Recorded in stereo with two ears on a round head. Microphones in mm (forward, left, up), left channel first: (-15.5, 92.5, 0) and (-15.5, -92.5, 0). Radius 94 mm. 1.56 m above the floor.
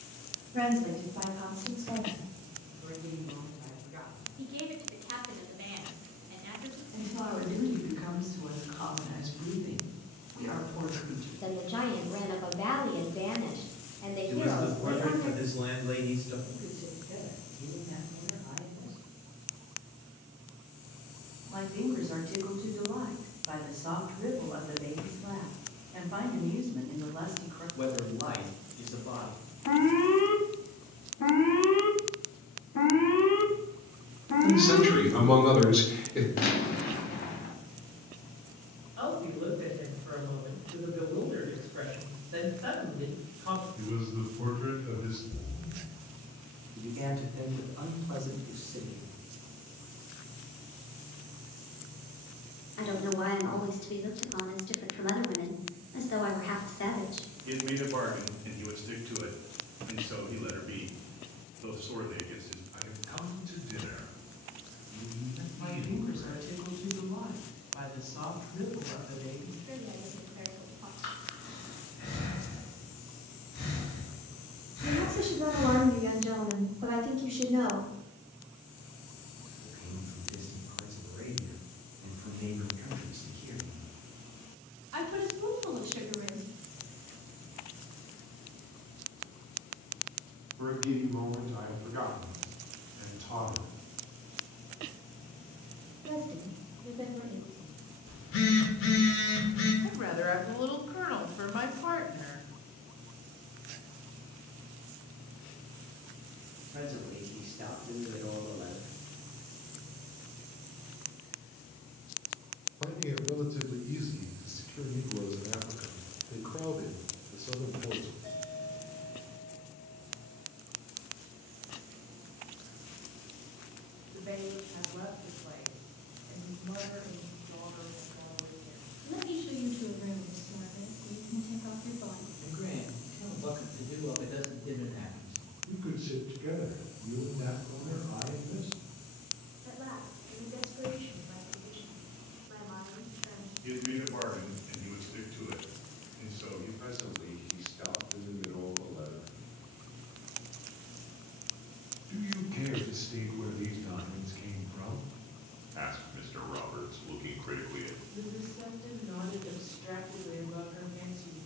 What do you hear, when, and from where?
0.5 s a woman speaking: 45° right (ahead or behind), 1.3 m; by 2.2 s centre (ahead or behind), 0.9 m
2.8 s a man speaking: 40° right (ahead or behind), 0.6 m
4.4 s a woman speaking: 45° right (ahead or behind), 0.6 m
6.9 s a woman speaking: 50° right (ahead or behind), 1.6 m
11.4 s a woman speaking: 15° left (ahead or behind), 0.6 m
14.3 s a man speaking: 40° right (ahead or behind), 1.3 m
16.4 s a man speaking: 70° right (ahead or behind), 1.8 m
21.5 s a woman speaking: 30° right (ahead or behind), 1.6 m
27.8 s a man speaking: 70° left (ahead or behind), 0.8 m
29.6 s an alarm: 80° left, 0.6 m
34.4 s a man speaking: centre (ahead or behind), 1.3 m
36.4 s a gunshot: 40° left (ahead or behind), 0.6 m
39.0 s a woman speaking: 70° right (ahead or behind), 1.6 m
43.8 s a man speaking: 35° right (ahead or behind), 1.3 m
45.3 s a splash: 35° left (ahead or behind), 0.6 m
46.8 s a man speaking: 65° right (ahead or behind), 2.0 m
52.8 s a woman speaking: 50° left (ahead or behind), 0.9 m
57.5 s a man speaking: 70° right (ahead or behind), 0.8 m
62.7 s a man speaking: 25° right (ahead or behind), 2.0 m
65.6 s a woman speaking: 75° left (ahead or behind), 1.1 m
69.7 s a woman speaking: 35° right (ahead or behind), 1.3 m
71.0 s breathing: 45° left (ahead or behind), 1.1 m
74.8 s a woman speaking: 30° right (ahead or behind), 1.8 m
79.6 s a man speaking: 60° right (ahead or behind), 0.9 m
84.9 s a woman speaking: 85° right, 0.9 m
90.6 s a man speaking: 85° right, 1.1 m
96.0 s a woman speaking: 25° right (ahead or behind), 0.7 m
98.1 s a phone buzzing: 65° left (ahead or behind), 0.6 m
99.8 s a woman speaking: 70° left (ahead or behind), 0.5 m
106.7 s a man speaking: 30° right (ahead or behind), 0.7 m
112.8 s a man speaking: 15° left (ahead or behind), 0.6 m
118.2 s a bell: 10° left (ahead or behind), 1.5 m
124.1 s a woman speaking: 60° right (ahead or behind), 0.6 m
129.1 s a woman speaking: 50° left (ahead or behind), 0.8 m
132.4 s a man speaking: 30° left (ahead or behind), 1.0 m
135.7 s a man speaking: 65° right (ahead or behind), 0.6 m
139.6 s a woman speaking: 70° right (ahead or behind), 1.1 m
143.6 s a man speaking: 50° right (ahead or behind), 1.5 m
146.8 s a man speaking: centre (ahead or behind), 1.6 m
152.1 s a man speaking: 15° right (ahead or behind), 0.6 m
158.1 s a woman speaking: 5° right (ahead or behind), 1.6 m